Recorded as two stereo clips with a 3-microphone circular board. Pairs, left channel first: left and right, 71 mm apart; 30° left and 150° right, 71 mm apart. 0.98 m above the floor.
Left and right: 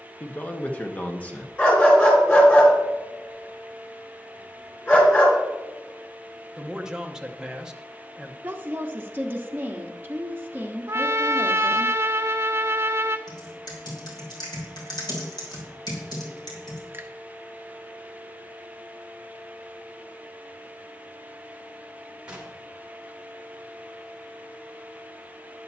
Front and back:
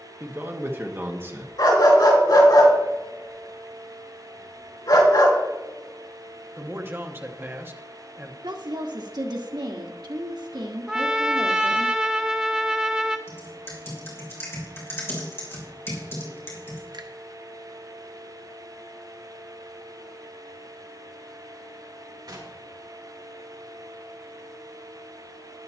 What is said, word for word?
Be gone with your nonsense. For more jumps had passed, and Graciosa stood dismayed, turning the skein over and over.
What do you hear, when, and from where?
0.2 s a man speaking: 155° left, 1.3 m
1.6 s a dog barking: 30° left, 4 m
6.6 s a man speaking: 160° right, 0.9 m
8.4 s a woman speaking: 150° right, 1.3 m
10.9 s a trumpet: 75° right, 0.8 m
13.3 s typing on a keyboard: 85° left, 3 m
16.9 s a finger snap: 150° right, 0.8 m
22.3 s knocking: 165° right, 2.5 m